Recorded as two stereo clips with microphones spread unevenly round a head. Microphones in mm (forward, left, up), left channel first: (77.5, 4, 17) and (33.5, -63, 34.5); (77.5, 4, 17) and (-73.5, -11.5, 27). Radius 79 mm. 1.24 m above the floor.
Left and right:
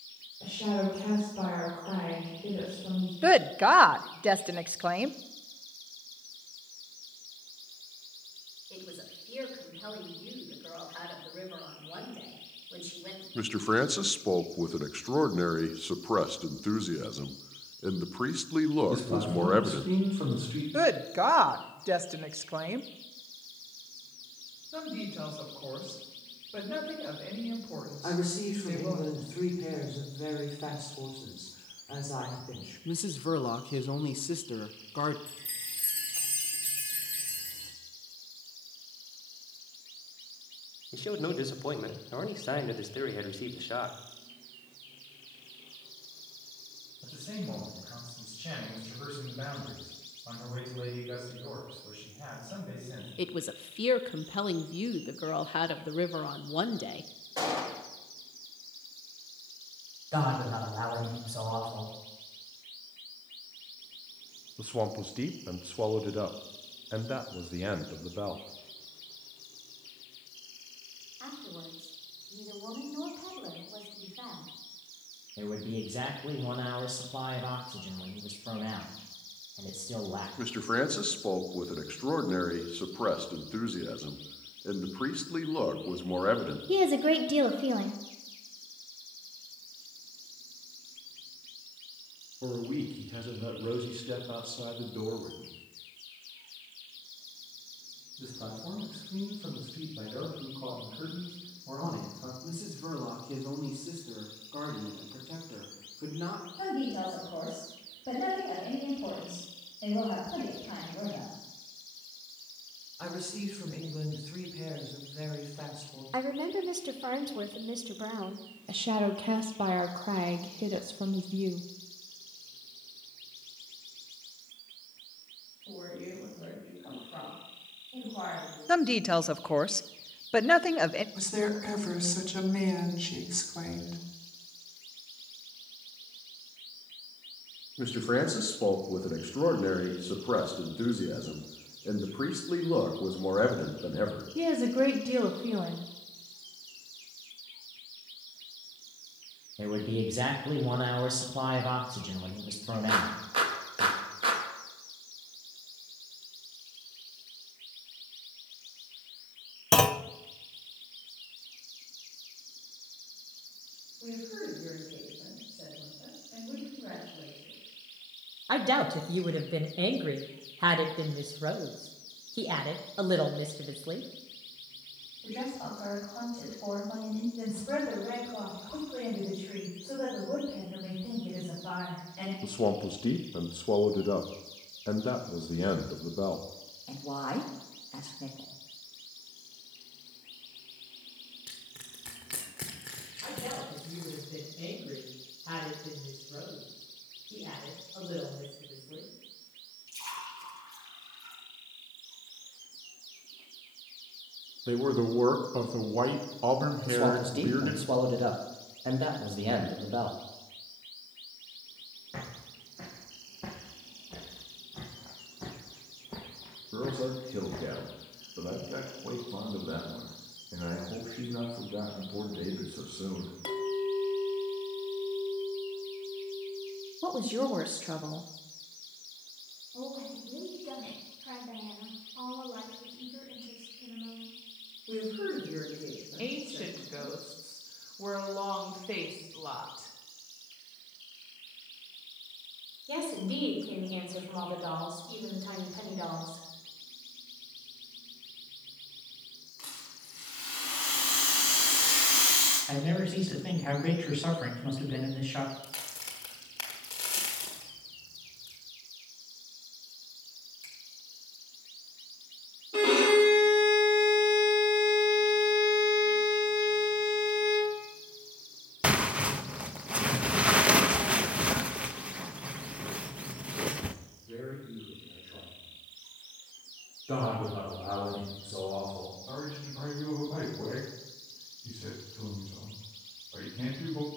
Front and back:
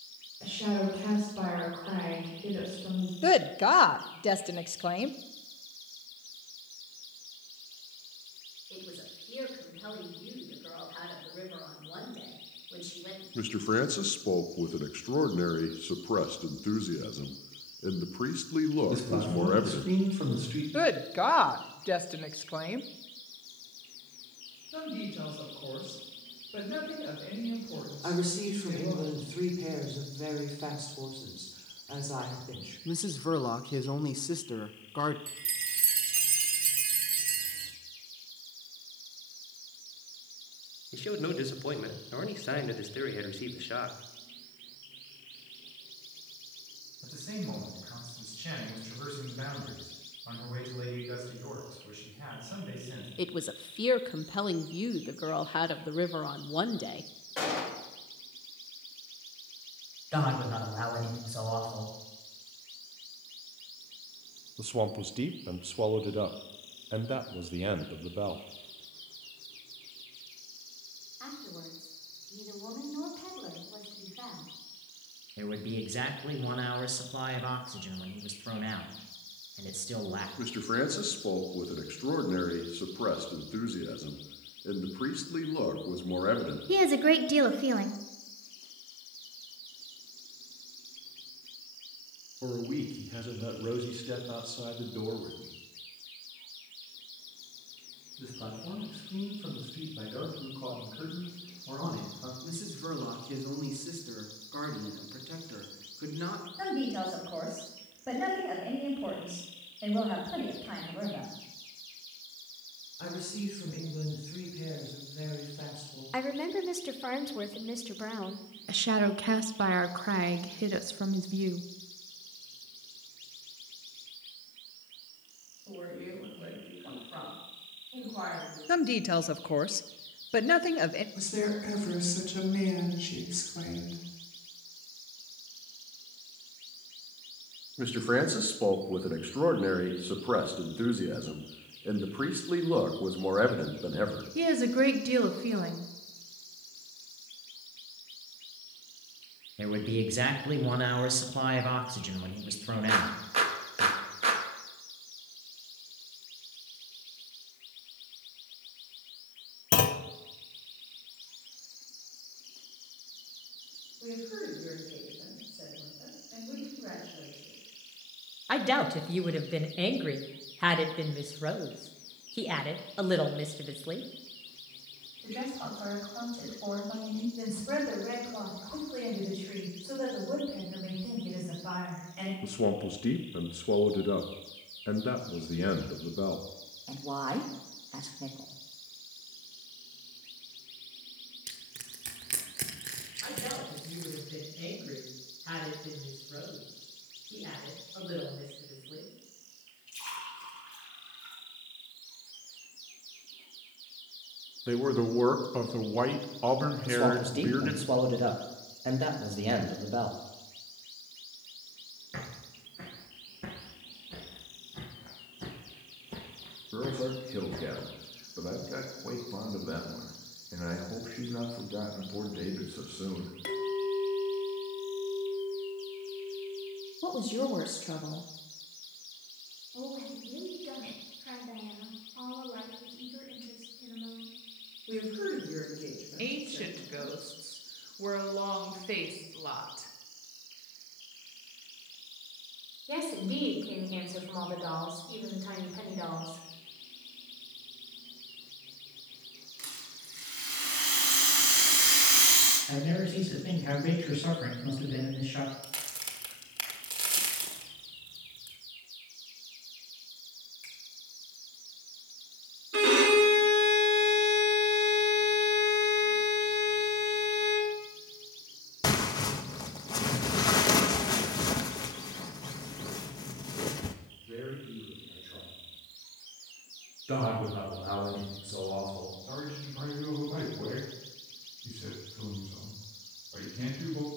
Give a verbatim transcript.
A shadow cast by our crag hid us from... Good God! Destin exclaimed. It was a fear-compelling view the girl had of the river on one day when she went... Mister Francis spoke with an extraordinary, suppressed enthusiasm, and the priestly look yes, was more evident. From the street. Good God! Destin exclaimed. Some details, of course, but nothing of any importance. I received from England three pairs of very fast horses, as I have been. Missus Verloc, his only sister, guard... He showed no disappointment, nor any sign that his theory had received a shock. At the same moment, Constance Channing was traversing the boundaries, on her way to Lady Augusta York's, where she had, some days since... It was a fear-compelling view the girl had of the river on one day. God would not allow anything so awful. The swamp was deep and swallowed it up, and that was the end of the bell. Afterwards, neither woman nor peddler was to be found. There would be exactly one hour's supply of oxygen when he was thrown out, and it still lacked. Mister Francis spoke with an extraordinary, suppressed enthusiasm, and the priestly look was more evident. He has a great deal of feeling. For a week, he hasn't let Rosie step outside the door with me. This platform is screened from the street by dark blue cotton curtains, or on it, uh, Missus Verloc, his only sister, guardian, and protector, could not... Some details, of course, but nothing of any importance, and we'll have plenty of time to learn them. I received from England three pairs of very fast horses. I remember Mister Farnsworth and Mister Brown. A shadow cast by our crag hid us from his view. Who are you and where did you come from? Inquired. Some details, of course, but nothing of it. Was there ever such a man? She exclaimed. Mister Francis spoke with an extraordinary, suppressed enthusiasm, and the priestly look was more evident than ever. He has a great deal of feeling. There would be exactly one hour's supply of oxygen when he was thrown out. We have heard of your engagement, said Linda, and we congratulate you. I doubt if you would have been angry had it been Miss Rose, he added, a little mischievously. The dress cloths are accounted for money, then spread the red cloth quickly under the tree, so that the woodpecker may think it is a fire. And the swamp was deep and swallowed it up, and that was the end of the bell. And why? asked Nickel. I doubt if you would have been angry had it been Miss Rose, he added, a little mischievously. They were the work of the white, auburn-haired, bearded... and swallowed it up, and that was the end of the bell. Girls are kill cattle, but I've got quite fond of that one, and I hope she's not forgotten poor David so soon. What was your worst trouble? Oh, I have really done it, cried Diana, all alive with eager interest in a moment. We have heard of your engagement. Ancient ghosts were a long-faced lot. Yes, indeed, came the answer from all the dolls, even the tiny penny dolls. I have never ceased to think how great your sufferings must have been in this shop. God would not allow anything so awful. Sorry, she tried to go the light way. He said to himself, but you can't do both.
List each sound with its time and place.
0.4 s a woman speaking: 135° left, 6 m
3.2 s a woman speaking: 50° right, 0.5 m
8.7 s a woman speaking: 60° right, 5 m
13.3 s a man speaking: 35° right, 0.8 m
18.9 s a man speaking: 130° right, 2.5 m
20.7 s a woman speaking: 65° right, 0.6 m
24.7 s a woman speaking: 50° right, 3.5 m
28.0 s a woman speaking: 125° left, 3 m
32.9 s a man speaking: 70° left, 0.5 m
35.3 s a chime: 160° left, 1.0 m
40.9 s a man speaking: 20° left, 1.1 m
47.0 s a man speaking: 165° left, 8 m
53.2 s a woman speaking: 70° left, 0.5 m
57.4 s a gunshot: 85° right, 6 m
60.1 s a man speaking: 90° right, 5 m
64.6 s a man speaking: 155° left, 0.7 m
71.2 s a woman speaking: 75° right, 3.5 m
75.4 s a man speaking: 175° left, 1.4 m
80.4 s a man speaking: 20° right, 1.4 m
86.7 s a woman speaking: 150° right, 0.7 m
92.4 s a man speaking: 115° right, 2 m
98.2 s a man speaking: 80° right, 5 m
102.4 s a man speaking: 175° left, 2 m
106.6 s a woman speaking: 110° left, 2.5 m
113.0 s a woman speaking: 35° right, 3.5 m
116.1 s a woman speaking: 85° right, 1.0 m
118.7 s a woman speaking: 165° right, 0.7 m
125.7 s a woman speaking: 130° left, 7 m
128.7 s a woman speaking: 20° right, 0.6 m
131.2 s a woman speaking: 35° right, 4 m
137.8 s a man speaking: 105° left, 1.3 m
144.3 s a woman speaking: 165° left, 1.1 m
149.6 s a man speaking: straight behind, 1.2 m
152.9 s a clap: 125° right, 1.3 m
159.7 s a clunk: 25° right, 0.7 m
164.0 s a woman speaking: 130° left, 6.5 m
168.5 s a woman speaking: 85° right, 0.9 m
175.2 s a woman speaking: 130° left, 8 m
177.4 s a woman speaking: 135° left, 8 m
182.4 s a man speaking: 25° left, 0.8 m
186.9 s a woman speaking: 120° left, 1.7 m
191.5 s crushing: 170° left, 1.1 m
193.2 s a woman speaking: 175° left, 6 m
199.9 s a splash: 90° right, 6 m
204.7 s a man speaking: 95° right, 1.3 m
206.8 s a man speaking: 125° right, 1.5 m
212.1 s footsteps: 160° left, 5 m; by 217.7 s 135° left, 1.7 m
216.7 s a man speaking: 95° right, 1.9 m
223.4 s a clink: 35° left, 1.3 m
227.0 s a woman speaking: 50° right, 1.0 m
229.7 s a woman speaking: 135° right, 4 m
234.9 s a woman speaking: 135° right, 3 m
236.2 s a woman speaking: 155° left, 1.7 m
242.9 s a woman speaking: 105° right, 4 m
249.6 s a rattle: 160° left, 4.5 m
252.7 s a man speaking: 25° right, 3 m
255.6 s a crack: 130° left, 1.4 m
260.6 s a finger snap: 95° right, 5.5 m
262.7 s a violin: 175° left, 2 m
268.8 s tearing paper: 60° right, 0.6 m
274.2 s a man speaking: 140° left, 7 m
277.1 s a man speaking: 170° left, 2.5 m
279.2 s a man speaking: 145° left, 6.5 m